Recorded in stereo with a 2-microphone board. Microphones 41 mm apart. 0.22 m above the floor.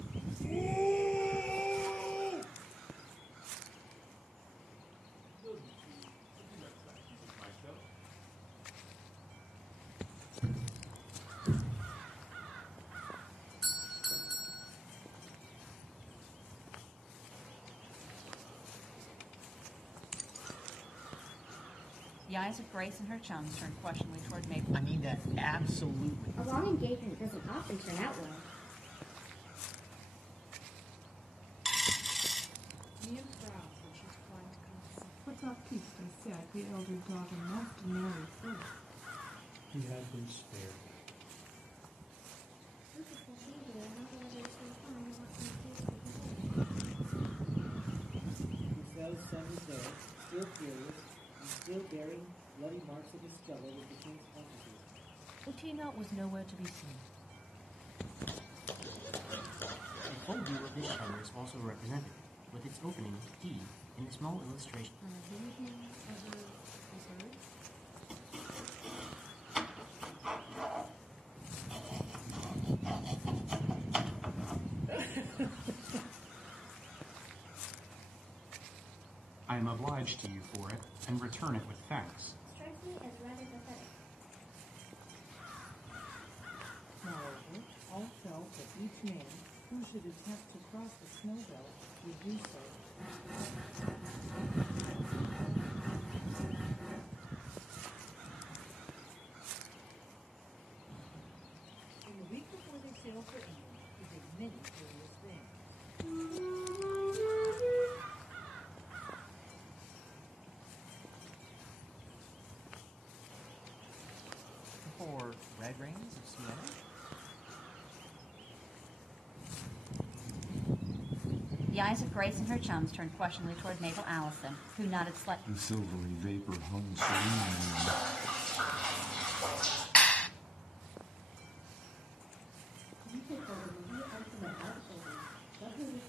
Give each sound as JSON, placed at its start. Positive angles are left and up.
{"t": 0.4, "sound": "a scream", "side_deg": 30, "distance_m": 3.5}
{"t": 5.4, "sound": "a man speaking", "side_deg": -20, "distance_m": 8.0}
{"t": 10.4, "sound": "a thud", "side_deg": -55, "distance_m": 1.5}
{"t": 13.6, "sound": "a doorbell", "side_deg": -5, "distance_m": 4.0}
{"t": 20.1, "sound": "keys jangling", "side_deg": 0, "distance_m": 1.2}
{"t": 22.3, "sound": "a woman speaking", "side_deg": 10, "distance_m": 1.1}
{"t": 24.7, "sound": "a man speaking", "side_deg": 20, "distance_m": 1.1}
{"t": 26.4, "sound": "a woman speaking", "side_deg": 35, "distance_m": 4.0}
{"t": 31.6, "sound": "a dropped coin", "side_deg": 0, "distance_m": 0.7}
{"t": 33.0, "sound": "a woman speaking", "side_deg": 0, "distance_m": 4.0}
{"t": 35.2, "sound": "a woman speaking", "side_deg": 5, "distance_m": 2.0}
{"t": 39.7, "sound": "a man speaking", "side_deg": -30, "distance_m": 5.0}
{"t": 42.9, "sound": "a woman speaking", "side_deg": -5, "distance_m": 3.5}
{"t": 48.8, "sound": "a man speaking", "side_deg": -55, "distance_m": 4.0}
{"t": 55.5, "sound": "a woman speaking", "side_deg": -5, "distance_m": 0.9}
{"t": 58.0, "sound": "a zipper", "side_deg": 60, "distance_m": 3.5}
{"t": 60.1, "sound": "a man speaking", "side_deg": 5, "distance_m": 2.0}
{"t": 65.0, "sound": "a woman speaking", "side_deg": 25, "distance_m": 1.8}
{"t": 68.1, "sound": "chopping", "side_deg": -20, "distance_m": 1.7}
{"t": 74.9, "sound": "a giggle", "side_deg": -65, "distance_m": 2.5}
{"t": 79.5, "sound": "a man speaking", "side_deg": -40, "distance_m": 2.0}
{"t": 82.4, "sound": "a woman speaking", "side_deg": -55, "distance_m": 5.5}
{"t": 87.0, "sound": "a woman speaking", "side_deg": 70, "distance_m": 6.0}
{"t": 93.0, "sound": "sawing", "side_deg": -5, "distance_m": 9.0}
{"t": 98.2, "sound": "an explosion", "side_deg": 15, "distance_m": 7.5}
{"t": 102.1, "sound": "a woman speaking", "side_deg": 60, "distance_m": 4.5}
{"t": 106.0, "sound": "a flute", "side_deg": 20, "distance_m": 6.5}
{"t": 108.0, "sound": "a flute", "side_deg": -65, "distance_m": 2.5}
{"t": 114.8, "sound": "a man speaking", "side_deg": 15, "distance_m": 1.0}
{"t": 121.7, "sound": "a woman speaking", "side_deg": -25, "distance_m": 1.2}
{"t": 125.5, "sound": "a man speaking", "side_deg": -15, "distance_m": 1.3}
{"t": 127.0, "sound": "dripping", "side_deg": 20, "distance_m": 7.0}
{"t": 129.9, "sound": "a clap", "side_deg": 35, "distance_m": 0.9}
{"t": 133.1, "sound": "a woman speaking", "side_deg": -40, "distance_m": 7.0}